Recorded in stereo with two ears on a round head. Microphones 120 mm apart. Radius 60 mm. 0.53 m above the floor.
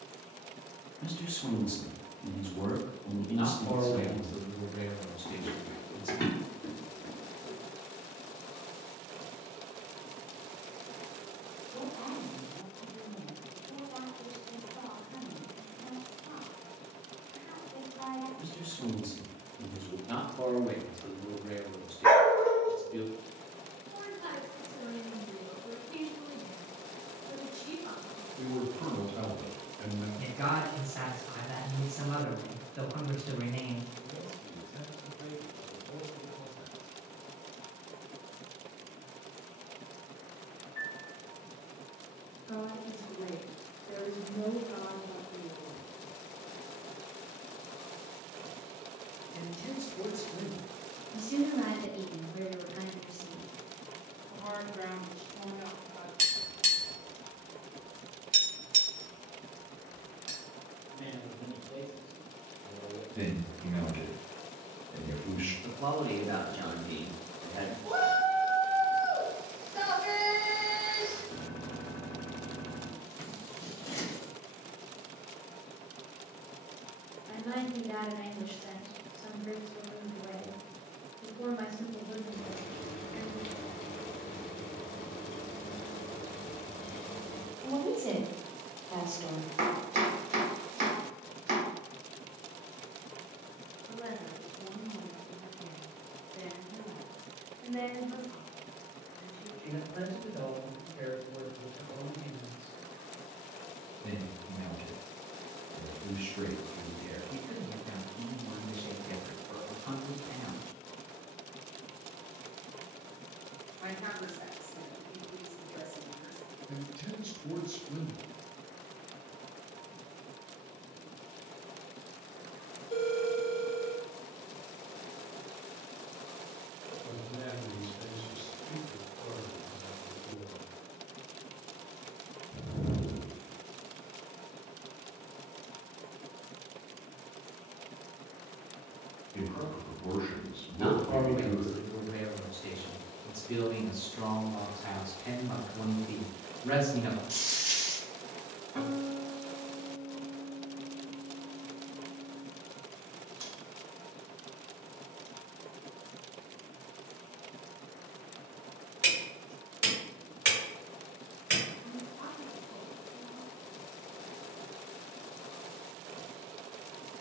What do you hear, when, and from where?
1.0 s a man speaking: 10° left (ahead or behind), 0.7 m
3.4 s a man speaking: 40° left (ahead or behind), 0.9 m
5.2 s running footsteps: 55° left (ahead or behind), 1.0 m; by 7.6 s 5° left (ahead or behind), 1.4 m
11.7 s a woman speaking: 25° right (ahead or behind), 1.7 m
18.4 s a man speaking: 10° left (ahead or behind), 0.7 m
20.1 s a man speaking: 5° right (ahead or behind), 0.6 m
22.0 s a dog barking: 15° left (ahead or behind), 0.8 m
23.9 s a woman speaking: 55° right (ahead or behind), 1.2 m
28.4 s a man speaking: 30° right (ahead or behind), 0.7 m
30.2 s a man speaking: centre (ahead or behind), 0.8 m
34.0 s a man speaking: 45° right (ahead or behind), 1.4 m
40.8 s a piano: 50° right (ahead or behind), 1.6 m
42.5 s a woman speaking: 20° left (ahead or behind), 0.6 m
49.3 s a man speaking: 20° left (ahead or behind), 0.9 m
51.1 s a woman speaking: 25° right (ahead or behind), 1.0 m
54.3 s a woman speaking: 25° right (ahead or behind), 1.5 m
56.2 s tapping: 60° right (ahead or behind), 0.9 m
60.9 s a man speaking: 25° right (ahead or behind), 1.7 m
63.1 s a man speaking: 15° right (ahead or behind), 0.7 m
65.6 s a man speaking: 30° right (ahead or behind), 0.8 m
67.8 s a shout: 10° right (ahead or behind), 1.1 m
71.3 s a gunshot: 25° left (ahead or behind), 1.2 m
73.0 s scissors: 20° left (ahead or behind), 0.6 m
77.3 s a woman speaking: 5° right (ahead or behind), 1.6 m
82.3 s frying: 60° left (ahead or behind), 0.7 m
87.6 s a woman speaking: 15° right (ahead or behind), 1.6 m
89.6 s chopping: 55° right (ahead or behind), 0.9 m
93.9 s a woman speaking: 20° right (ahead or behind), 0.9 m
99.6 s a woman speaking: 10° right (ahead or behind), 1.7 m
104.0 s a man speaking: 40° right (ahead or behind), 0.9 m
107.3 s a man speaking: 35° right (ahead or behind), 1.0 m
113.8 s a woman speaking: 50° right (ahead or behind), 0.9 m
116.7 s a man speaking: 10° right (ahead or behind), 0.7 m
122.9 s a phone ringing: 45° left (ahead or behind), 0.6 m
127.0 s a man speaking: 15° left (ahead or behind), 1.6 m
132.5 s a whoosh: 30° right (ahead or behind), 1.5 m
139.3 s a man speaking: 30° left (ahead or behind), 1.2 m
140.8 s a man speaking: 15° right (ahead or behind), 1.1 m
147.3 s a dropped coin: 20° right (ahead or behind), 1.7 m
148.8 s a guitar: 5° left (ahead or behind), 1.5 m
153.4 s a snare drum: 25° right (ahead or behind), 0.6 m
159.0 s hammering: 20° right (ahead or behind), 1.7 m
161.8 s a woman speaking: 60° right (ahead or behind), 1.2 m